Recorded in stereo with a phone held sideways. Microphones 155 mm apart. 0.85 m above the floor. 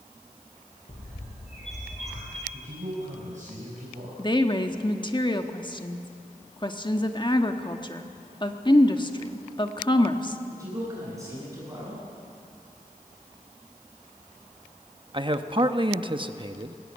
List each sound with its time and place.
0.9 s a bird: 45° left (ahead or behind), 5.5 m
2.5 s a man speaking: 50° right (ahead or behind), 5 m
4.2 s a woman speaking: 30° left (ahead or behind), 1.2 m
10.5 s a man speaking: 20° right (ahead or behind), 9 m
15.1 s a man speaking: 30° right (ahead or behind), 0.9 m